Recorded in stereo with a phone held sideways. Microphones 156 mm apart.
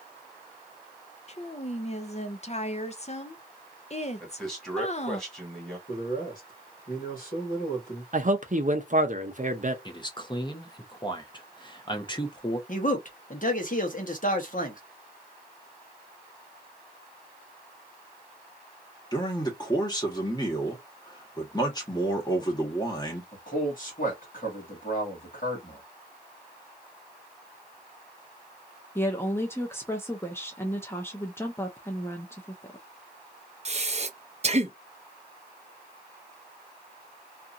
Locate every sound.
1.3 s a woman speaking: 45° left (ahead or behind), 0.6 m
4.2 s a man speaking: centre (ahead or behind), 1.7 m
5.9 s a man speaking: 55° left (ahead or behind), 1.4 m
8.1 s a man speaking: 50° right (ahead or behind), 0.5 m
9.8 s a man speaking: 30° left (ahead or behind), 0.8 m
12.7 s a man speaking: 55° left (ahead or behind), 1.1 m
19.1 s a man speaking: 25° left (ahead or behind), 1.3 m
23.3 s a man speaking: 55° left (ahead or behind), 1.6 m
28.9 s a woman speaking: 15° left (ahead or behind), 0.6 m
33.6 s breathing: 40° right (ahead or behind), 0.5 m